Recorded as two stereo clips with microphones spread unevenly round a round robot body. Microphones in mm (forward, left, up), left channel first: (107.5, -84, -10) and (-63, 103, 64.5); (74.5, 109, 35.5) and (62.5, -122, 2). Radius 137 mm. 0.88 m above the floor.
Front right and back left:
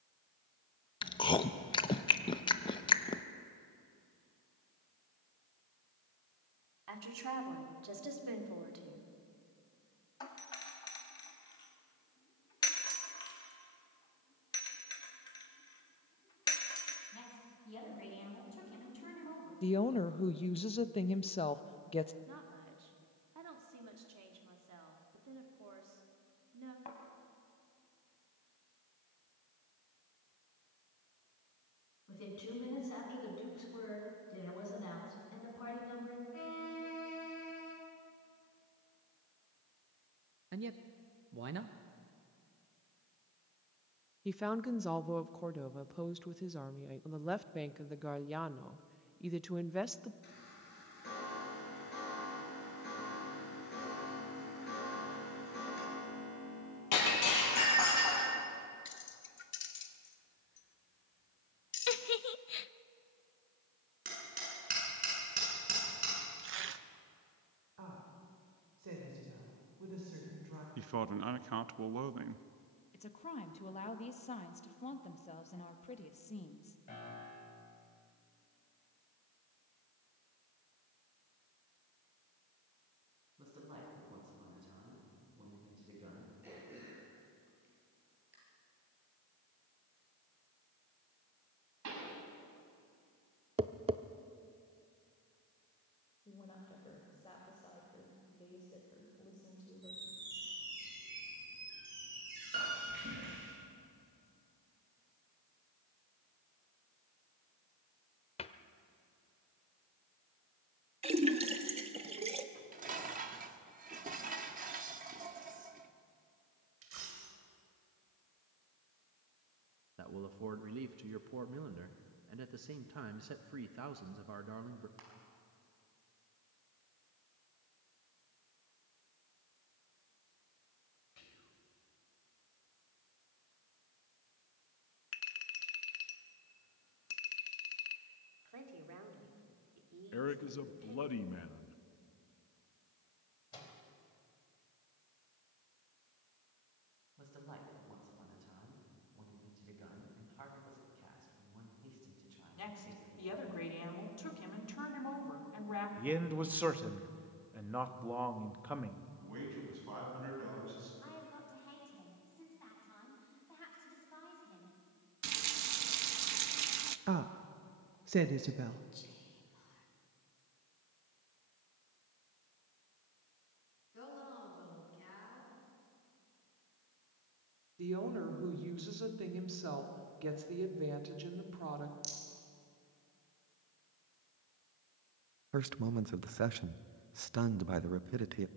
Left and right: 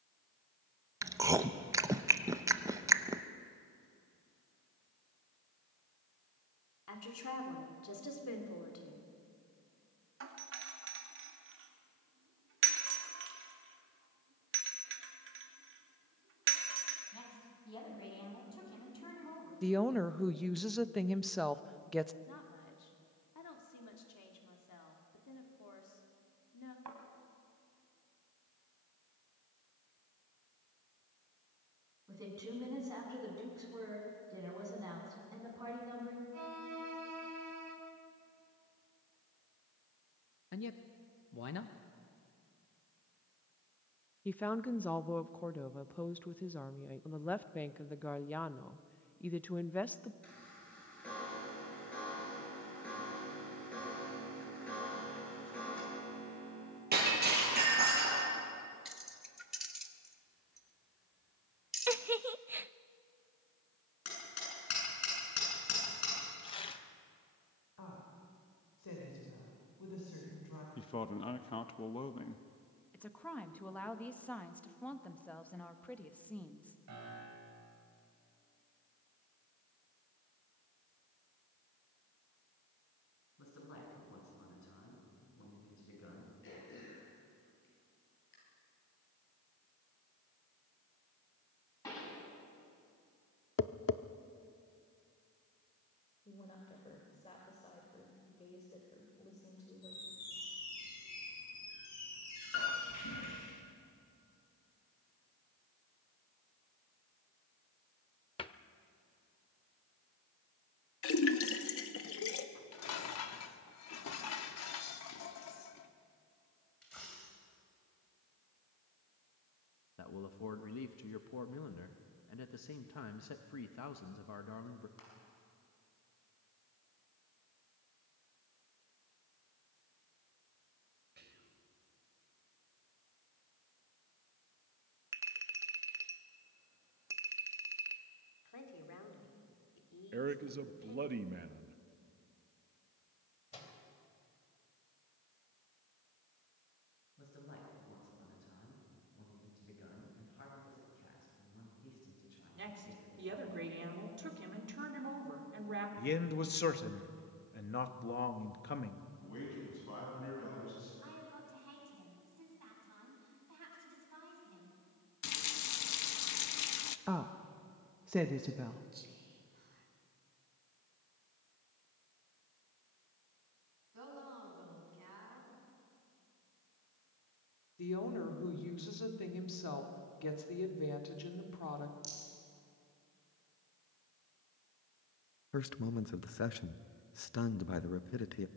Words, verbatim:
The owner who uses a thing himself gets He found Gonzalo of Cordova posed with his army on the left bank of the Garigliano, either to invest the He felt an unaccountable loathing. It's a crime to allow these signs to flaunt themselves in our prettiest scenes. That will afford relief to your poor milliner, and at the same time set free thousands of our darling birds. Eric is a bloody man. List of life of once upon a time, one invented a gun, and heart was a cask when one hasting to challenge Next, tasted the other great animal took him and turned him over and wrapped. The end was certain, and not long in coming. The wager was five hundred dollars. I have got to hate him since that time, perhaps despise him. Ah, said Isabel. Go long, old cow. The owner who uses a thing himself gets the advantage in the product. First moments of the session, stunned by the rapidity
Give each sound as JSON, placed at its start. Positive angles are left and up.
{"t": 1.0, "sound": "chewing", "azimuth_deg": -40, "distance_m": 0.8}
{"t": 6.9, "sound": "a woman speaking", "azimuth_deg": 130, "distance_m": 2.5}
{"t": 10.2, "sound": "a doorbell", "azimuth_deg": -110, "distance_m": 2.0}
{"t": 17.1, "sound": "a woman speaking", "azimuth_deg": 20, "distance_m": 6.5}
{"t": 19.6, "sound": "a woman speaking", "azimuth_deg": -10, "distance_m": 0.8}
{"t": 22.3, "sound": "a woman speaking", "azimuth_deg": 105, "distance_m": 2.0}
{"t": 26.9, "sound": "a thud", "azimuth_deg": -120, "distance_m": 2.5}
{"t": 32.1, "sound": "a woman speaking", "azimuth_deg": -15, "distance_m": 8.5}
{"t": 36.3, "sound": "a violin", "azimuth_deg": -105, "distance_m": 4.0}
{"t": 40.5, "sound": "a man speaking", "azimuth_deg": 85, "distance_m": 0.7}
{"t": 44.2, "sound": "a woman speaking", "azimuth_deg": -10, "distance_m": 0.5}
{"t": 50.2, "sound": "a chime", "azimuth_deg": 5, "distance_m": 8.5}
{"t": 56.9, "sound": "breaking glass", "azimuth_deg": -45, "distance_m": 8.0}
{"t": 58.9, "sound": "keys jangling", "azimuth_deg": -5, "distance_m": 1.8}
{"t": 61.9, "sound": "a giggle", "azimuth_deg": -15, "distance_m": 0.5}
{"t": 64.0, "sound": "hammering", "azimuth_deg": 75, "distance_m": 8.5}
{"t": 66.4, "sound": "tearing paper", "azimuth_deg": 150, "distance_m": 0.9}
{"t": 67.8, "sound": "a woman speaking", "azimuth_deg": 105, "distance_m": 3.0}
{"t": 70.8, "sound": "a man speaking", "azimuth_deg": 155, "distance_m": 0.5}
{"t": 72.9, "sound": "a woman speaking", "azimuth_deg": 0, "distance_m": 1.4}
{"t": 76.9, "sound": "a piano", "azimuth_deg": -110, "distance_m": 5.0}
{"t": 83.4, "sound": "a man speaking", "azimuth_deg": 65, "distance_m": 9.0}
{"t": 86.4, "sound": "throat clearing", "azimuth_deg": 50, "distance_m": 8.5}
{"t": 91.8, "sound": "a pop", "azimuth_deg": 165, "distance_m": 7.5}
{"t": 93.6, "sound": "tapping", "azimuth_deg": 80, "distance_m": 0.6}
{"t": 96.2, "sound": "a woman speaking", "azimuth_deg": 25, "distance_m": 3.5}
{"t": 99.8, "sound": "a squeak", "azimuth_deg": 85, "distance_m": 6.0}
{"t": 102.5, "sound": "a piano", "azimuth_deg": 70, "distance_m": 8.0}
{"t": 108.4, "sound": "a cupboard door", "azimuth_deg": 30, "distance_m": 0.8}
{"t": 111.0, "sound": "a splash", "azimuth_deg": 60, "distance_m": 1.3}
{"t": 112.5, "sound": "dishes clattering", "azimuth_deg": 70, "distance_m": 1.3}
{"t": 116.8, "sound": "a dropped coin", "azimuth_deg": 175, "distance_m": 2.5}
{"t": 120.0, "sound": "a man speaking", "azimuth_deg": 95, "distance_m": 0.8}
{"t": 125.0, "sound": "crushing", "azimuth_deg": 135, "distance_m": 5.5}
{"t": 131.2, "sound": "whispering", "azimuth_deg": -50, "distance_m": 3.5}
{"t": 135.1, "sound": "a clink", "azimuth_deg": -15, "distance_m": 0.9}
{"t": 138.4, "sound": "a woman speaking", "azimuth_deg": 105, "distance_m": 2.5}
{"t": 140.1, "sound": "a man speaking", "azimuth_deg": -50, "distance_m": 0.8}
{"t": 143.5, "sound": "a microwave", "azimuth_deg": 25, "distance_m": 4.0}
{"t": 147.2, "sound": "a man speaking", "azimuth_deg": 140, "distance_m": 5.5}
{"t": 152.6, "sound": "a woman speaking", "azimuth_deg": -60, "distance_m": 3.0}
{"t": 156.0, "sound": "a man speaking", "azimuth_deg": 40, "distance_m": 1.3}
{"t": 159.2, "sound": "a man speaking", "azimuth_deg": 130, "distance_m": 8.5}
{"t": 161.0, "sound": "a woman speaking", "azimuth_deg": -130, "distance_m": 5.5}
{"t": 165.2, "sound": "a running tap", "azimuth_deg": 105, "distance_m": 0.7}
{"t": 167.1, "sound": "a woman speaking", "azimuth_deg": -170, "distance_m": 0.6}
{"t": 168.9, "sound": "whispering", "azimuth_deg": -45, "distance_m": 3.0}
{"t": 173.9, "sound": "a woman speaking", "azimuth_deg": -95, "distance_m": 7.0}
{"t": 177.8, "sound": "a woman speaking", "azimuth_deg": 100, "distance_m": 2.0}
{"t": 182.0, "sound": "a rattle", "azimuth_deg": -170, "distance_m": 3.0}
{"t": 185.5, "sound": "a man speaking", "azimuth_deg": 115, "distance_m": 0.6}